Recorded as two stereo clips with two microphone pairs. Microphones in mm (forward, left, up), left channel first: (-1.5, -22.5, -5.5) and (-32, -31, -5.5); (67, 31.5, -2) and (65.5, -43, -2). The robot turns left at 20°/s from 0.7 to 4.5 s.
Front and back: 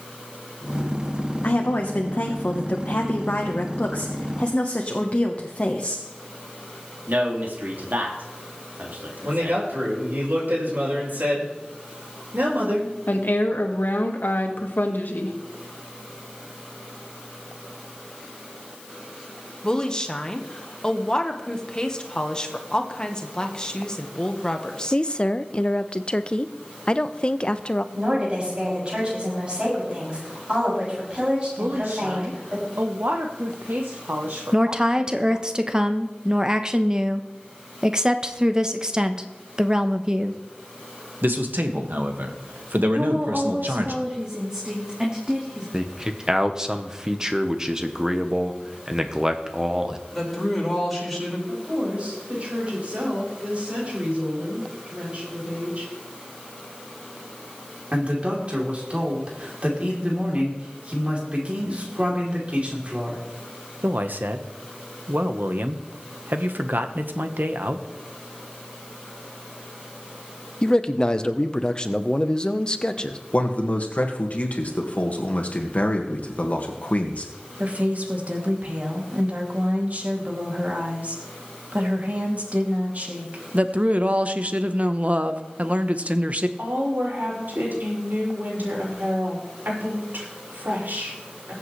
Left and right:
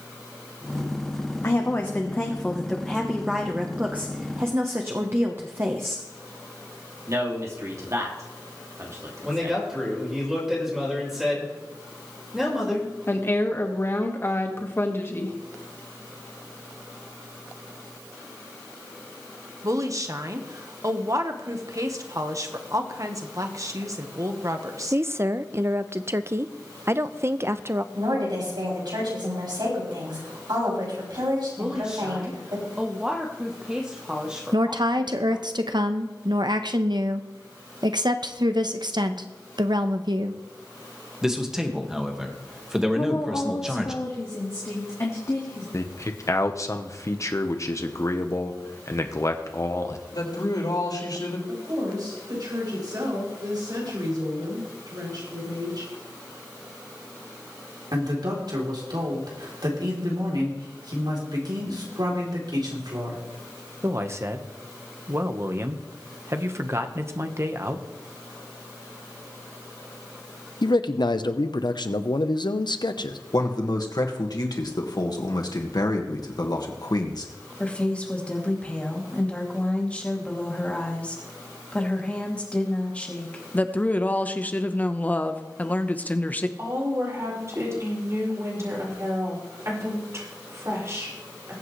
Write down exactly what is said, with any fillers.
I have always been thankful that the happy writer of books has no such ordeal to face. No mystery to that, essentially. When they got through, he looked at his mother and said, "Now, Mother." An air of round-eyed profundity. Woolly Shine, a waterproof paste polish for all kinds of black shoes and old rubbers. Please, sir, interrupted Turkey. I don't think, after all... Nor did they spare the churches and those sacred things, all of which were pillaged and profaned. A waterproof paste polish for... Nor tied to earths to come, nor action new, except through this extent, the realm of view. This was table, however, for there were no oh, personal charges. His instincts and did his... They kick out some feature which is agreeable and neglect all. That through it all she should have... Of course, the church itself is centuries older, drenched with age. And the doctor was told that in the morning he must begin scrubbing the kitchen floor. So I said, "Well, William, have you forgotten it's my day out?" He recognized a reproduction of one of his own sketches. One of the most dreadful duties that falls almost invariably to the lot of queens. Her face was deadly pale, and dark lines showed below her eyes, but her hands did not shake. That through it all she should have known love, and learned its tender secret. All were habited in new winter apparel, and looked fresh.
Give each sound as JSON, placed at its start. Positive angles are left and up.
{"t": 1.4, "sound": "a woman speaking", "azimuth_deg": 25, "distance_m": 1.2}
{"t": 7.1, "sound": "a man speaking", "azimuth_deg": -140, "distance_m": 2.5}
{"t": 9.2, "sound": "a man speaking", "azimuth_deg": 180, "distance_m": 5.0}
{"t": 13.1, "sound": "a woman speaking", "azimuth_deg": 30, "distance_m": 1.8}
{"t": 19.6, "sound": "a woman speaking", "azimuth_deg": -50, "distance_m": 1.4}
{"t": 24.9, "sound": "a woman speaking", "azimuth_deg": -40, "distance_m": 0.7}
{"t": 27.9, "sound": "a woman speaking", "azimuth_deg": -105, "distance_m": 7.0}
{"t": 31.6, "sound": "a woman speaking", "azimuth_deg": -170, "distance_m": 1.1}
{"t": 34.5, "sound": "a woman speaking", "azimuth_deg": -95, "distance_m": 1.0}
{"t": 41.2, "sound": "a man speaking", "azimuth_deg": -175, "distance_m": 1.8}
{"t": 43.0, "sound": "a woman speaking", "azimuth_deg": 135, "distance_m": 2.0}
{"t": 45.7, "sound": "a man speaking", "azimuth_deg": 130, "distance_m": 1.0}
{"t": 50.1, "sound": "a woman speaking", "azimuth_deg": 110, "distance_m": 6.0}
{"t": 51.5, "sound": "a woman speaking", "azimuth_deg": -110, "distance_m": 7.0}
{"t": 57.9, "sound": "a man speaking", "azimuth_deg": -110, "distance_m": 3.5}
{"t": 63.8, "sound": "a man speaking", "azimuth_deg": -140, "distance_m": 1.2}
{"t": 70.6, "sound": "a man speaking", "azimuth_deg": 85, "distance_m": 0.9}
{"t": 73.3, "sound": "a man speaking", "azimuth_deg": 60, "distance_m": 1.8}
{"t": 77.6, "sound": "a woman speaking", "azimuth_deg": 160, "distance_m": 2.5}
{"t": 83.5, "sound": "a woman speaking", "azimuth_deg": 155, "distance_m": 0.9}
{"t": 86.6, "sound": "a woman speaking", "azimuth_deg": -140, "distance_m": 5.5}